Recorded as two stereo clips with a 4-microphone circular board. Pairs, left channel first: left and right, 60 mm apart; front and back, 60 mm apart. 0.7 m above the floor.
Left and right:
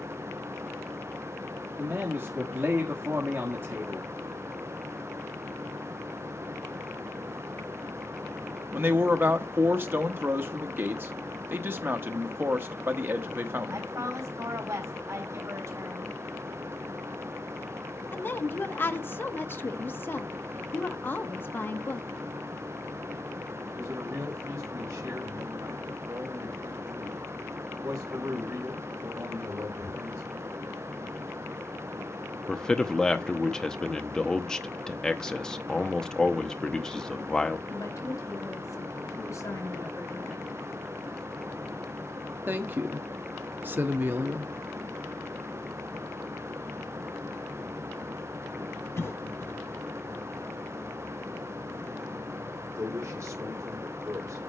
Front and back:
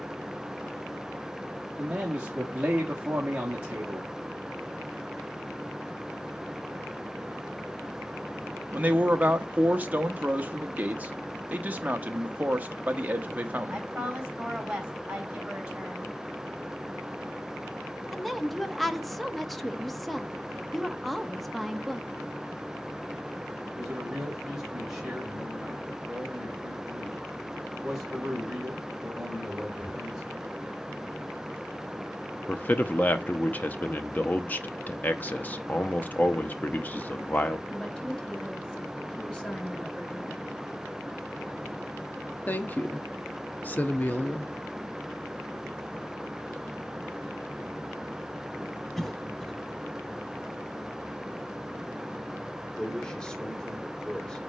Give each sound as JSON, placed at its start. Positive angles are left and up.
{"t": 1.8, "sound": "a man speaking", "azimuth_deg": -125, "distance_m": 1.5}
{"t": 8.7, "sound": "a man speaking", "azimuth_deg": -125, "distance_m": 1.1}
{"t": 13.7, "sound": "a woman speaking", "azimuth_deg": -105, "distance_m": 4.0}
{"t": 18.1, "sound": "a woman speaking", "azimuth_deg": 90, "distance_m": 0.9}
{"t": 23.7, "sound": "a man speaking", "azimuth_deg": -95, "distance_m": 2.5}
{"t": 29.7, "sound": "breathing", "azimuth_deg": 60, "distance_m": 5.5}
{"t": 32.5, "sound": "a man speaking", "azimuth_deg": 20, "distance_m": 0.8}
{"t": 37.7, "sound": "a woman speaking", "azimuth_deg": 70, "distance_m": 4.0}
{"t": 42.5, "sound": "a woman speaking", "azimuth_deg": -50, "distance_m": 1.0}
{"t": 49.0, "sound": "a cough", "azimuth_deg": 85, "distance_m": 0.9}
{"t": 52.8, "sound": "a man speaking", "azimuth_deg": -75, "distance_m": 2.5}